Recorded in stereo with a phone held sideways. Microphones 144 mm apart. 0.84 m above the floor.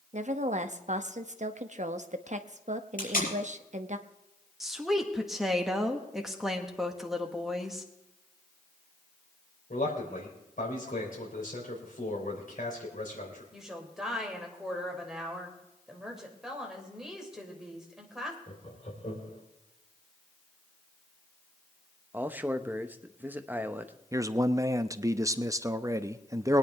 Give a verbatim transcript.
Nevertheless, Boston still controls the textbook in English and... Do- Sweet potato! Exclaimed both the little boys. Reluctantly, Bobby's glance went to the center of the floor where the casket rested on Drew. You shall die in a quarter of an hour. The merchant fell on his knees to the beast and clasped... All shorebirds that visit Iowa. Here's one man to be dismissed already, and there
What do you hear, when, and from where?
0.1 s a woman speaking: 55° right (ahead or behind), 0.9 m
3.0 s tape being pulled: 85° left, 5 m
4.6 s a woman speaking: 5° right (ahead or behind), 1.4 m
9.7 s a man speaking: 70° left (ahead or behind), 3.5 m
13.5 s a woman speaking: 5° right (ahead or behind), 3 m
18.5 s laughter: 55° left (ahead or behind), 3.5 m
22.1 s a man speaking: 15° right (ahead or behind), 0.8 m
24.1 s a man speaking: 20° right (ahead or behind), 0.6 m